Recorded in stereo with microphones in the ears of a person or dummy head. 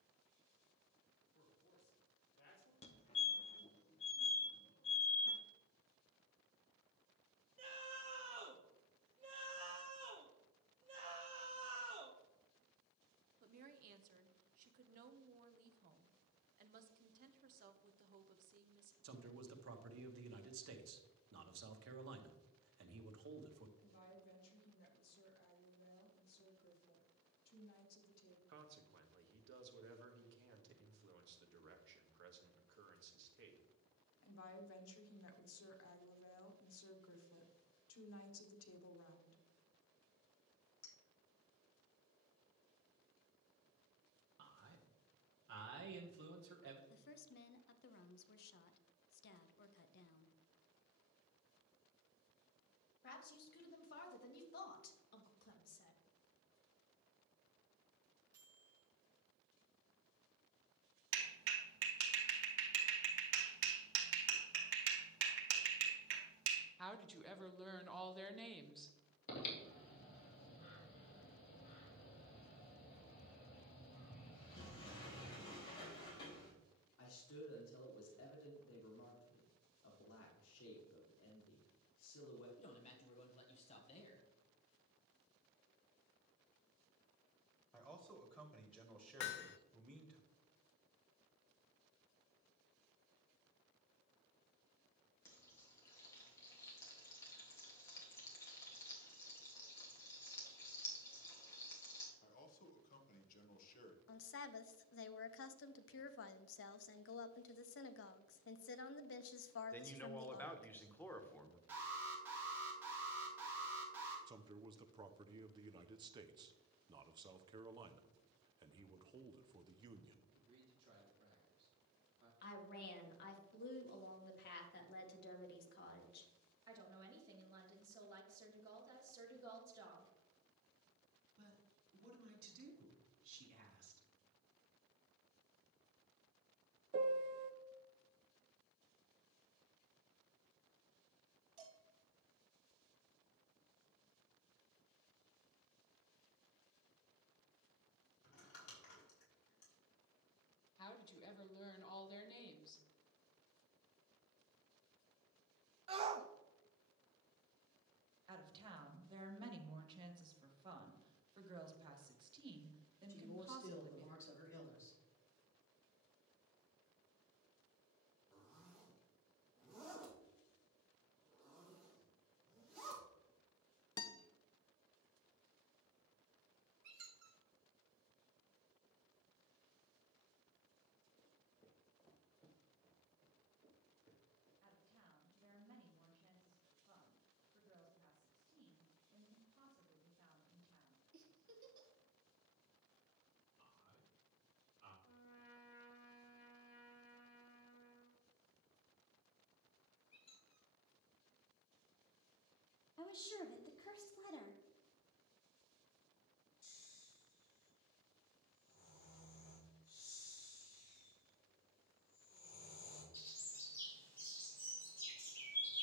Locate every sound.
1.3 s a man speaking: 55° left (ahead or behind), 4 m; by 2.7 s 60° left (ahead or behind), 3 m
2.8 s a fire alarm: 30° left (ahead or behind), 0.9 m
7.6 s a scream: 35° right (ahead or behind), 1.4 m
13.4 s a woman speaking: 45° right (ahead or behind), 1.1 m
19.0 s a man speaking: 70° right (ahead or behind), 1.3 m
23.8 s a woman speaking: 55° left (ahead or behind), 2.5 m
28.5 s a man speaking: 60° right (ahead or behind), 1.7 m
34.2 s a woman speaking: 80° left, 1.3 m
40.8 s a clink: 70° left (ahead or behind), 2 m
44.4 s a man speaking: 60° right (ahead or behind), 1.4 m
46.9 s a woman speaking: 60° left (ahead or behind), 0.8 m
53.0 s a woman speaking: 55° left (ahead or behind), 2.0 m
58.3 s a microwave: 15° right (ahead or behind), 2.0 m
61.1 s a clap: 65° right (ahead or behind), 1.7 m
66.8 s a woman speaking: centre (ahead or behind), 0.9 m
69.3 s breathing: 45° left (ahead or behind), 3.5 m
74.3 s a sliding door: 30° left (ahead or behind), 4.5 m
77.0 s a man speaking: 80° left, 1.7 m
82.6 s a man speaking: 40° left (ahead or behind), 1.3 m
87.7 s a man speaking: centre (ahead or behind), 1.2 m
89.2 s hammering: 60° left (ahead or behind), 0.5 m
95.2 s frying: 15° left (ahead or behind), 2.5 m
102.2 s a man speaking: 50° left (ahead or behind), 1.4 m
104.1 s a woman speaking: 70° left (ahead or behind), 0.9 m
109.7 s a man speaking: 10° left (ahead or behind), 1.0 m
111.7 s an alarm: 15° right (ahead or behind), 3.5 m
114.3 s a man speaking: 25° right (ahead or behind), 0.8 m
120.3 s a man speaking: 35° right (ahead or behind), 2.5 m
122.4 s a woman speaking: 60° left (ahead or behind), 2.0 m
126.7 s a woman speaking: 20° right (ahead or behind), 3 m
131.4 s a woman speaking: 45° right (ahead or behind), 4.5 m
136.9 s a piano: 30° right (ahead or behind), 0.6 m
141.6 s dishes clattering: 35° right (ahead or behind), 5 m
148.2 s crumpling: 55° left (ahead or behind), 4.5 m
150.8 s a woman speaking: 25° left (ahead or behind), 1.5 m
155.9 s a shout: 30° right (ahead or behind), 0.8 m
158.3 s a woman speaking: 25° right (ahead or behind), 1.5 m
163.1 s a man speaking: 15° left (ahead or behind), 4.5 m
168.3 s a zipper: 5° right (ahead or behind), 4.5 m
174.0 s a guitar: 25° left (ahead or behind), 0.7 m
176.8 s a squeak: 55° right (ahead or behind), 1.7 m
181.2 s footsteps: 30° left (ahead or behind), 2 m; by 184.5 s 40° right (ahead or behind), 3.5 m
184.6 s a woman speaking: 45° right (ahead or behind), 2.5 m
191.1 s a giggle: 50° right (ahead or behind), 2.5 m
193.6 s a man speaking: 50° right (ahead or behind), 2.5 m
195.0 s a trumpet: 40° left (ahead or behind), 4 m
200.1 s a squeak: 35° left (ahead or behind), 1.5 m
203.0 s a woman speaking: 20° left (ahead or behind), 0.9 m
206.6 s snoring: 50° left (ahead or behind), 5 m
213.1 s a bird: 15° left (ahead or behind), 3.5 m